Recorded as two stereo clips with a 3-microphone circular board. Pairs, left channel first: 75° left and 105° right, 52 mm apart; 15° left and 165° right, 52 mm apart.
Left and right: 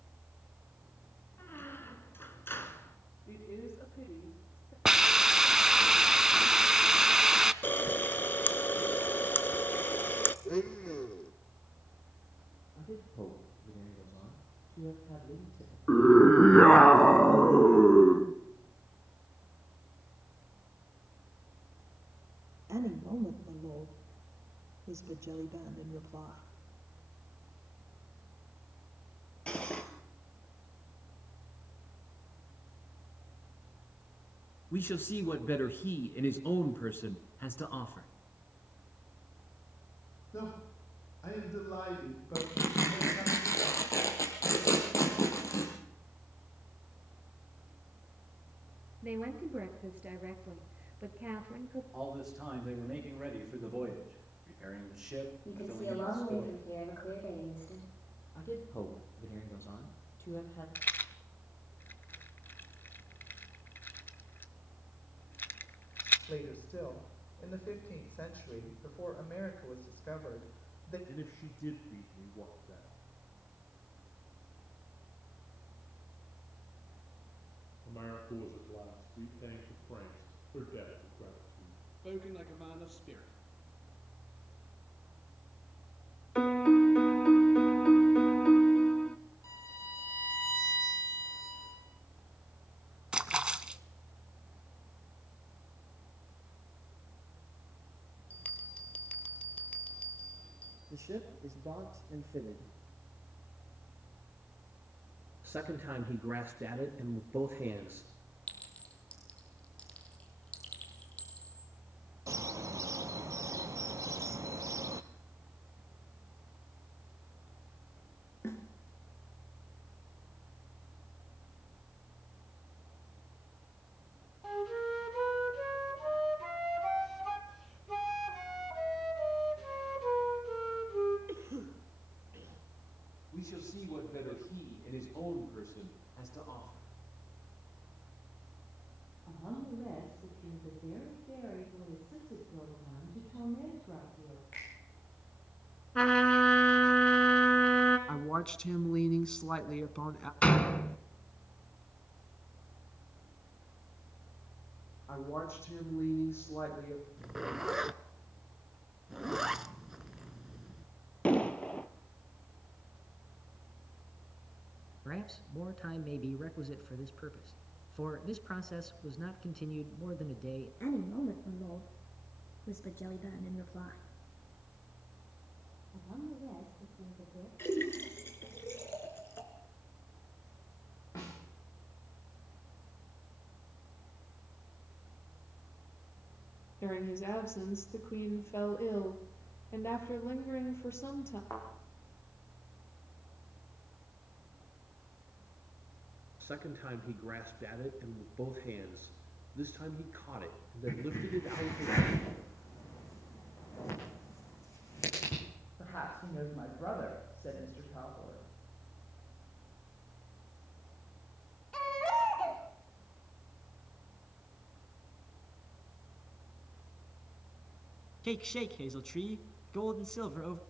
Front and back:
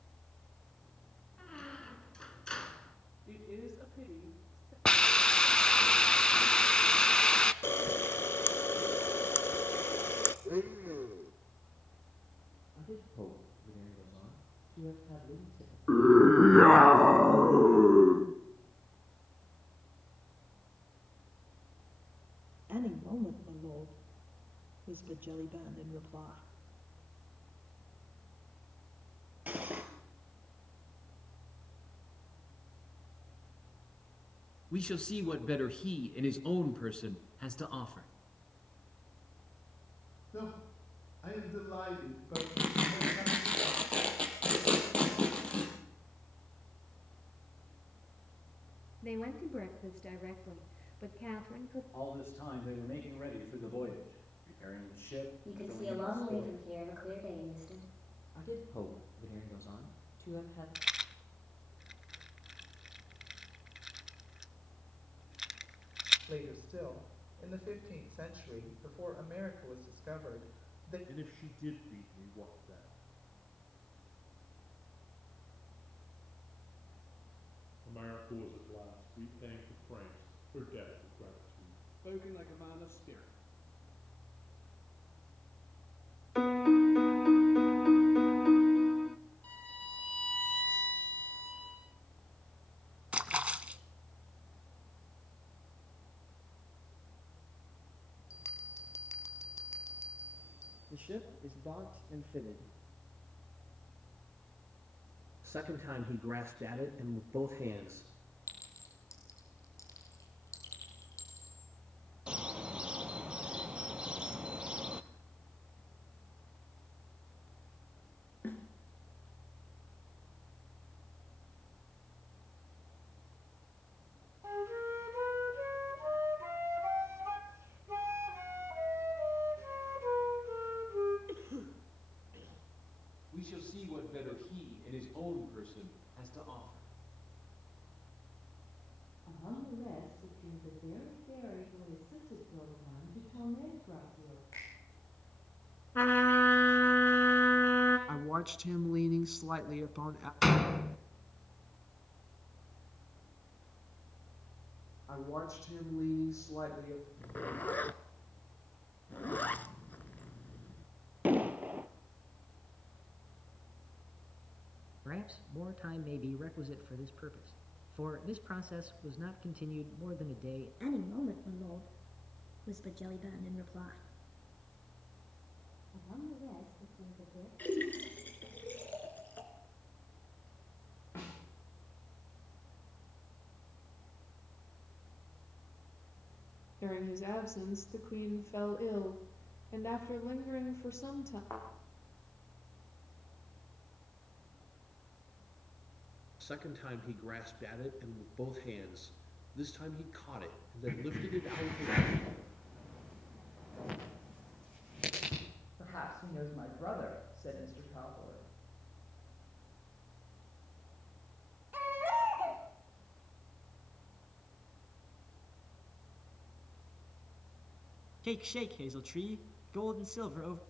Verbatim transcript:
Any moment, my lord, whispered Jellyband in reply. We shall see what better he, in his own person, has to offer. No, I am delighted, but they went to breakfast directly, but Catherine could... All this time they were making ready for the voyage, preparing the ship... You could see a long way from here on a clear day, Winston. I did hope, Valerian goes on, to have had... Later still, in the fifteenth century, before America was discovered, they... And if she did beat me, what then? America was at last repaying to France her debt of gratitude. Spoken like a man of spirit. The ship is bought and fitted. Second time he grasped at it, and with both hands. We shall see what better he, in his own person, has to offer. Among the rest appeared the very fairy who had assisted Rohan to torment Raphael. I watched him leaning slightly upon... I watched him leaning slightly upon... Perhaps more time may be requisite for this purpose, for this process was not continued more than a day. Any moment, my lord, whispered Jellyband in reply. Among the rest appeared the bit. During his absence, the queen fell ill, and after lingering for some time... Second time he grasped at it, and with both hands. This time he caught it, and then lifted it out of his hand. Perhaps he knows my brother, said Mister Talbot. Shake, shake, hazel tree, gold and silver over...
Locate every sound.
1.4 s a squeak: 85° left, 1.5 m
3.3 s a woman speaking: 110° left, 7 m
4.8 s a hiss: 35° right, 0.7 m
7.6 s a camera shutter: 35° left, 0.6 m
10.4 s a blender: 140° left, 1.1 m
12.8 s a man speaking: 45° left, 4 m
15.9 s a scream: 65° left, 1.1 m
22.7 s a woman speaking: 115° right, 3.5 m
29.5 s cutlery clinking: 140° left, 2 m
34.7 s a man speaking: 80° left, 1.8 m
40.3 s a man speaking: 50° left, 8 m
42.4 s tearing paper: 85° left, 3.5 m
49.0 s a woman speaking: 50° right, 2.5 m
51.9 s a man speaking: 25° right, 8 m
55.5 s a woman speaking: 110° left, 7.5 m
58.4 s a man speaking: 40° left, 5 m
60.8 s a rattle: 115° left, 0.6 m
66.3 s a woman speaking: 125° left, 5.5 m
71.1 s a man speaking: 90° left, 2.5 m
77.8 s a man speaking: 65° left, 4.5 m
82.0 s a man speaking: 20° right, 3.5 m
86.3 s a piano: 100° left, 0.8 m
89.4 s a violin: 75° left, 5 m
93.1 s a splash: 150° right, 0.8 m
98.3 s a bell: 10° left, 1.7 m
100.9 s a man speaking: 105° right, 2.5 m
105.4 s a man speaking: 150° right, 2.5 m
108.5 s a clink: 5° left, 4 m
112.3 s a bird: 95° right, 1.1 m
118.4 s a snare drum: 60° left, 2 m
124.4 s a flute: 160° left, 3 m
131.3 s a cough: 135° right, 4 m
133.3 s a man speaking: 85° left, 8 m
139.3 s a woman speaking: straight ahead, 9 m
144.5 s a finger snap: 20° left, 9.5 m
145.9 s a trumpet: 10° left, 2 m
148.1 s a woman speaking: 120° left, 1.1 m
150.4 s a door slam: 105° left, 0.8 m
155.1 s a woman speaking: 35° left, 6.5 m
157.2 s a zipper: 25° right, 0.7 m
161.2 s an explosion: 135° left, 0.9 m
165.1 s a man speaking: 150° left, 1.4 m
170.8 s a woman speaking: 105° left, 2 m
175.9 s a woman speaking: 30° right, 5 m
177.6 s a splash: 60° left, 2 m
181.2 s a snare drum: 55° left, 9 m
186.8 s a woman speaking: 40° left, 3.5 m
191.5 s a thud: 50° left, 9 m
196.4 s a man speaking: 75° right, 2.5 m
200.9 s a crack: 85° left, 10 m
205.8 s a woman speaking: 30° left, 6 m
211.7 s a baby crying: 145° left, 4 m
218.2 s a man speaking: 135° left, 1.1 m